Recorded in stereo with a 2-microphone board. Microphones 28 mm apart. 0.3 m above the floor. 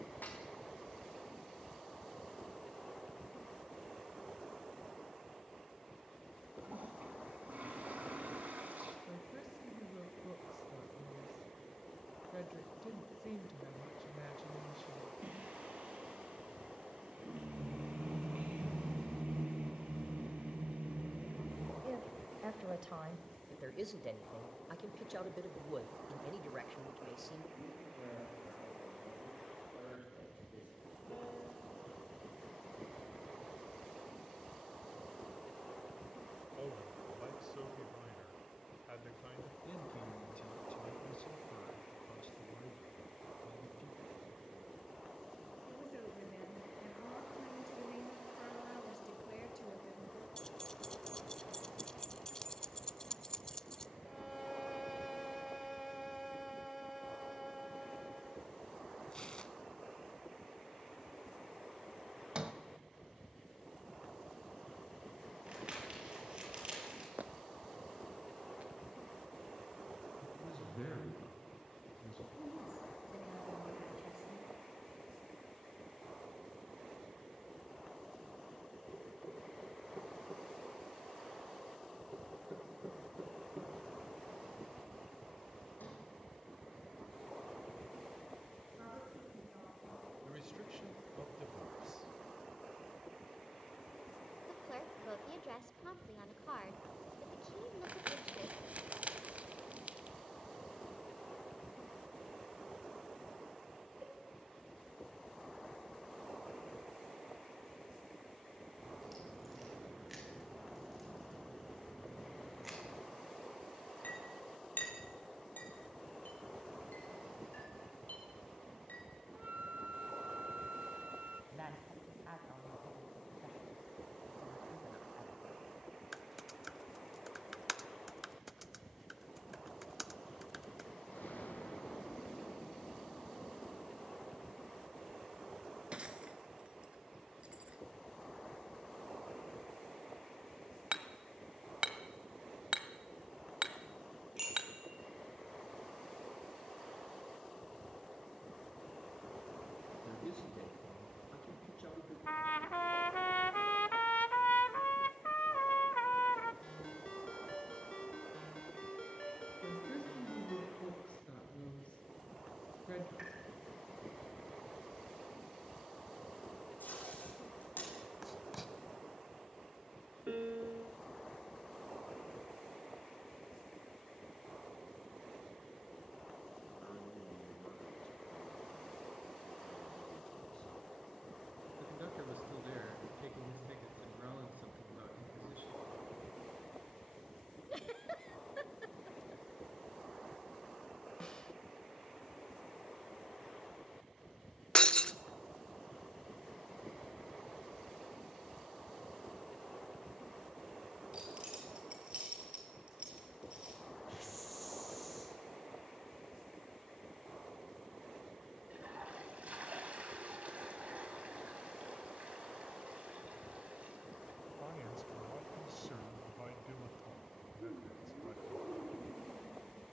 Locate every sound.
0.2 s a snare drum: 85° left, 5.5 m
6.6 s a toilet flushing: 65° right (ahead or behind), 3.5 m
9.1 s a woman speaking: 5° right (ahead or behind), 1.5 m
15.2 s singing: 55° right (ahead or behind), 3 m
21.8 s a woman speaking: 25° right (ahead or behind), 1.1 m
23.5 s a man speaking: centre (ahead or behind), 0.9 m
27.5 s a man speaking: 50° right (ahead or behind), 8 m
31.1 s a piano: 55° left (ahead or behind), 9 m
36.6 s a man speaking: 20° right (ahead or behind), 1.1 m
39.6 s a man speaking: 40° left (ahead or behind), 3 m
45.7 s a woman speaking: 10° left (ahead or behind), 5 m
50.4 s keys jangling: 25° left (ahead or behind), 0.6 m
54.0 s a violin: 5° right (ahead or behind), 1.6 m
59.1 s tearing paper: 30° left (ahead or behind), 1.1 m
62.4 s a sliding door: 35° right (ahead or behind), 1.5 m
65.5 s crumpling: 35° right (ahead or behind), 8 m
67.2 s footsteps: 55° right (ahead or behind), 0.5 m
70.2 s a man speaking: 25° left (ahead or behind), 4 m
72.4 s a woman speaking: 20° right (ahead or behind), 5 m
78.9 s knocking: 25° right (ahead or behind), 5 m
85.8 s a sliding door: 85° left, 7.5 m
88.8 s a woman speaking: 50° right (ahead or behind), 6 m
90.2 s a man speaking: 15° right (ahead or behind), 1.5 m
94.5 s a woman speaking: 20° left (ahead or behind), 1.0 m
97.8 s crumpling: 50° right (ahead or behind), 1.0 m
104.0 s a cowbell: 55° right (ahead or behind), 7 m
108.8 s a crack: centre (ahead or behind), 4 m
114.0 s a clink: 70° left (ahead or behind), 5 m
119.3 s a flute: 60° right (ahead or behind), 0.5 m
121.5 s a woman speaking: 25° right (ahead or behind), 1.8 m
126.1 s typing on a keyboard: 5° right (ahead or behind), 0.8 m
131.1 s an explosion: 90° left, 2.5 m
135.9 s breaking glass: 40° right (ahead or behind), 1.5 m
140.9 s hammering: 35° right (ahead or behind), 1.6 m
144.4 s a bicycle bell: 15° right (ahead or behind), 5.5 m
149.9 s a man speaking: 35° left (ahead or behind), 4 m
152.3 s a trumpet: 80° left, 0.6 m
156.6 s a ringtone: 35° left (ahead or behind), 3.5 m
159.6 s a woman speaking: 45° left (ahead or behind), 4.5 m
163.2 s a pop: 30° right (ahead or behind), 7.5 m
166.8 s tape being pulled: 85° left, 9.5 m
168.2 s writing: 5° right (ahead or behind), 2.0 m
170.3 s a piano: 70° right (ahead or behind), 0.7 m
176.8 s a man speaking: 30° left (ahead or behind), 3 m
181.8 s a man speaking: 65° right (ahead or behind), 3.5 m
187.7 s a giggle: 15° left (ahead or behind), 0.5 m
191.2 s a snare drum: 25° left (ahead or behind), 0.9 m
194.8 s breaking glass: 30° left (ahead or behind), 0.6 m
201.1 s keys jangling: 35° right (ahead or behind), 5.5 m
204.1 s a hiss: 5° right (ahead or behind), 4 m
208.7 s a toilet flushing: 50° right (ahead or behind), 2.5 m
214.6 s a man speaking: 5° right (ahead or behind), 1.3 m
217.6 s laughter: 70° right (ahead or behind), 3.5 m